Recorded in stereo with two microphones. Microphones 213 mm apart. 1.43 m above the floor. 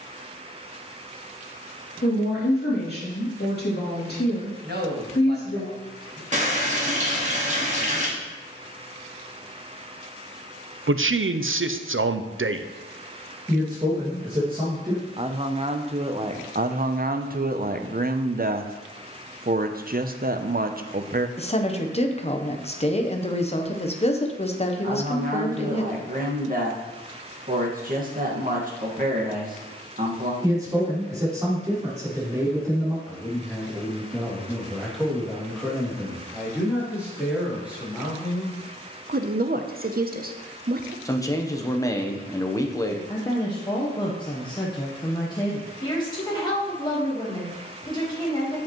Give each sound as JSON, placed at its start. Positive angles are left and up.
{"t": 2.0, "sound": "a woman speaking", "side_deg": 50, "distance_m": 2.5}
{"t": 4.6, "sound": "a man speaking", "side_deg": -50, "distance_m": 1.6}
{"t": 6.3, "sound": "a running tap", "side_deg": -35, "distance_m": 1.5}
{"t": 10.9, "sound": "a man speaking", "side_deg": -70, "distance_m": 0.5}
{"t": 13.5, "sound": "a man speaking", "side_deg": -20, "distance_m": 2.0}
{"t": 15.2, "sound": "a man speaking", "side_deg": -30, "distance_m": 0.7}
{"t": 16.6, "sound": "a man speaking", "side_deg": -45, "distance_m": 0.6}
{"t": 21.4, "sound": "a woman speaking", "side_deg": 30, "distance_m": 0.9}
{"t": 24.8, "sound": "a man speaking", "side_deg": -40, "distance_m": 1.7}
{"t": 30.4, "sound": "a man speaking", "side_deg": -15, "distance_m": 4.0}
{"t": 33.1, "sound": "a man speaking", "side_deg": 0, "distance_m": 2.5}
{"t": 36.3, "sound": "a man speaking", "side_deg": -5, "distance_m": 3.5}
{"t": 39.1, "sound": "a woman speaking", "side_deg": -45, "distance_m": 0.6}
{"t": 41.0, "sound": "a man speaking", "side_deg": 15, "distance_m": 0.9}
{"t": 43.1, "sound": "a woman speaking", "side_deg": 20, "distance_m": 1.0}
{"t": 45.8, "sound": "a woman speaking", "side_deg": 20, "distance_m": 3.0}